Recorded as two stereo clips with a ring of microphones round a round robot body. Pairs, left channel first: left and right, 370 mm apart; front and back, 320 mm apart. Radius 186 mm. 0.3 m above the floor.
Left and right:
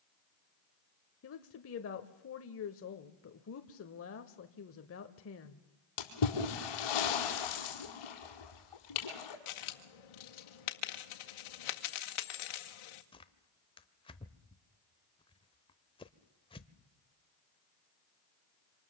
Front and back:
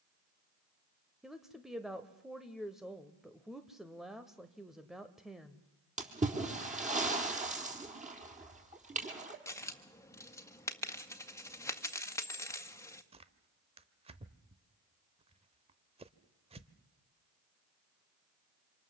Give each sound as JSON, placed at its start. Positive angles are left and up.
{"t": 1.2, "sound": "a woman speaking", "azimuth_deg": 90, "distance_m": 1.0}
{"t": 6.0, "sound": "a splash", "azimuth_deg": 110, "distance_m": 4.0}
{"t": 9.5, "sound": "a dropped coin", "azimuth_deg": 80, "distance_m": 1.9}
{"t": 13.1, "sound": "tearing paper", "azimuth_deg": 145, "distance_m": 0.9}